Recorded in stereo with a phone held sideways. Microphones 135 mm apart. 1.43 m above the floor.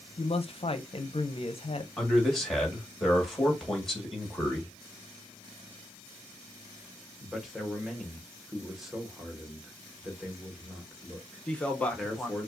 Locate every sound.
0.2 s a man speaking: 45° left (ahead or behind), 0.6 m
2.0 s a man speaking: centre (ahead or behind), 1.8 m
7.2 s a man speaking: 5° right (ahead or behind), 1.2 m
11.5 s a man speaking: 10° left (ahead or behind), 0.8 m